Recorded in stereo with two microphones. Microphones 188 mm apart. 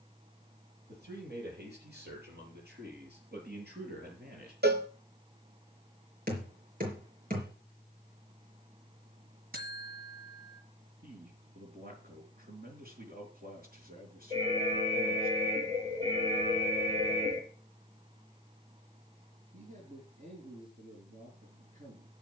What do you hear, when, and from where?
0.9 s a man speaking: 65° right (ahead or behind), 7 m; by 4.5 s 60° right (ahead or behind), 5 m
4.6 s a cowbell: 65° right (ahead or behind), 1.1 m
6.3 s knocking: 55° right (ahead or behind), 4 m
9.5 s a buzzer: 60° right (ahead or behind), 1.8 m
11.0 s a man speaking: 55° right (ahead or behind), 5 m
14.3 s an alarm: 40° right (ahead or behind), 4 m
19.5 s a man speaking: 50° right (ahead or behind), 4.5 m